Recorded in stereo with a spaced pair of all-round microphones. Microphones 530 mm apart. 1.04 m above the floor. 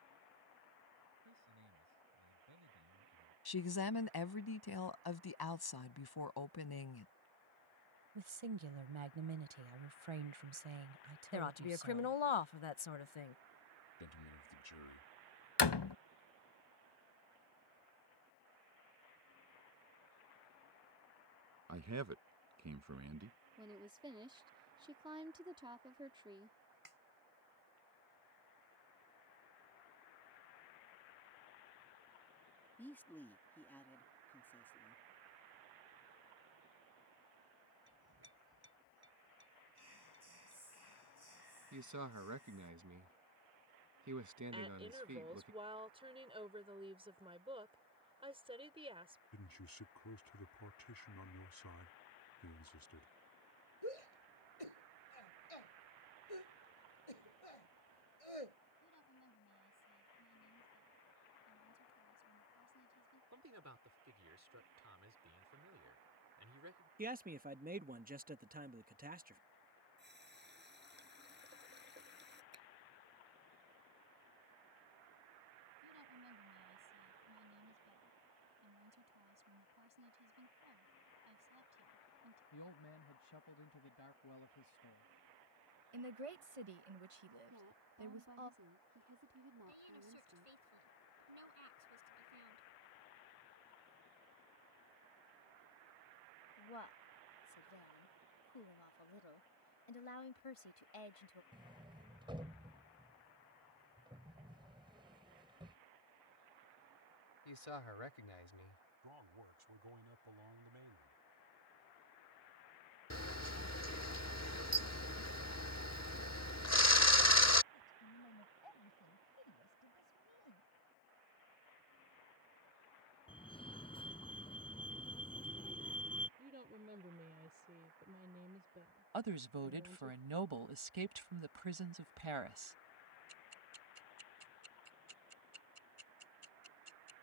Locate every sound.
1.2 s a man speaking: 55° right (ahead or behind)
3.5 s a woman speaking: 40° left (ahead or behind)
8.2 s a woman speaking: 55° right (ahead or behind)
11.3 s a woman speaking: 60° left (ahead or behind)
14.0 s a man speaking: 75° left (ahead or behind)
15.6 s a door slam: 50° left (ahead or behind)
21.7 s a man speaking: 30° right (ahead or behind)
23.6 s a woman speaking: 10° right (ahead or behind)
26.9 s a snare drum: 65° right (ahead or behind)
32.8 s a man speaking: 5° left (ahead or behind)
37.9 s a clink: 40° right (ahead or behind)
39.8 s whispering: 45° right (ahead or behind)
41.7 s a man speaking: 30° right (ahead or behind)
44.5 s a woman speaking: 10° right (ahead or behind)
49.3 s a man speaking: 35° left (ahead or behind)
53.8 s a shout: 75° left (ahead or behind)
58.8 s a woman speaking: 35° left (ahead or behind)
63.3 s a man speaking: 30° right (ahead or behind)
67.0 s a man speaking: 15° right (ahead or behind)
70.0 s a running tap: 20° right (ahead or behind)
72.5 s a finger snap: 25° right (ahead or behind)
75.8 s a woman speaking: 50° right (ahead or behind)
82.5 s a man speaking: 45° left (ahead or behind)
85.9 s a woman speaking: 65° right (ahead or behind)
87.5 s a woman speaking: 35° right (ahead or behind)
89.7 s a woman speaking: 65° right (ahead or behind)
96.6 s a woman speaking: 65° left (ahead or behind)
101.5 s a sliding door: 10° right (ahead or behind)
107.5 s a man speaking: 70° left (ahead or behind)
109.0 s a man speaking: 60° right (ahead or behind)
113.1 s a camera shutter: 30° left (ahead or behind)
117.7 s a woman speaking: 50° left (ahead or behind)
123.3 s a fire alarm: 10° left (ahead or behind)
126.4 s a woman speaking: 15° right (ahead or behind)
129.1 s a woman speaking: 60° right (ahead or behind)
133.3 s ticking: 65° right (ahead or behind)